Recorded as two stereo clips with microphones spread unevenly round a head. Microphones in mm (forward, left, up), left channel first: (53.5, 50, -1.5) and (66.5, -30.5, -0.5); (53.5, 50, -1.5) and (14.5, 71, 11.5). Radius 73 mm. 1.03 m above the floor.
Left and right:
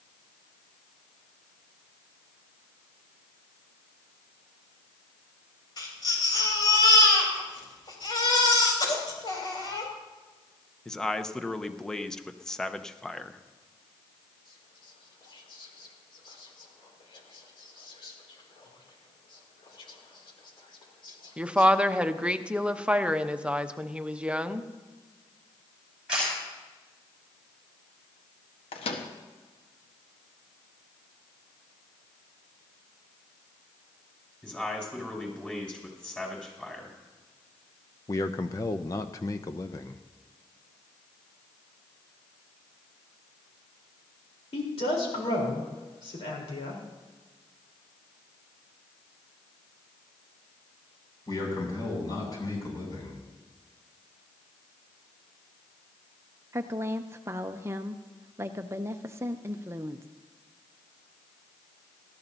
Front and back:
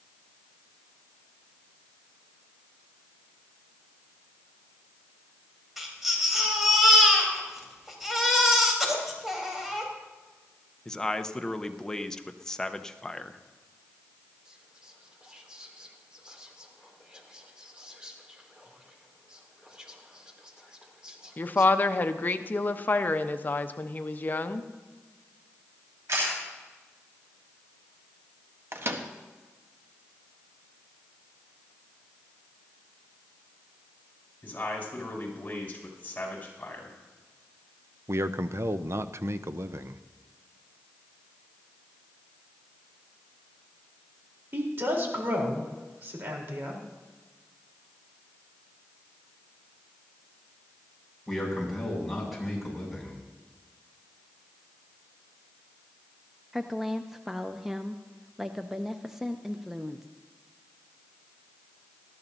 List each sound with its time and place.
5.8 s a baby crying: 70° left, 4.5 m
10.8 s a man speaking: 20° left, 0.9 m
14.4 s whispering: 80° left, 3 m
21.4 s a woman speaking: 5° right, 0.9 m
26.1 s a camera shutter: 165° right, 5.5 m
28.7 s a microwave: 115° left, 1.4 m
34.4 s a man speaking: 20° left, 6 m
38.1 s a man speaking: 140° left, 0.6 m
44.5 s a woman speaking: 115° left, 4 m
51.3 s a man speaking: 60° left, 7.5 m
56.5 s a woman speaking: 100° right, 0.6 m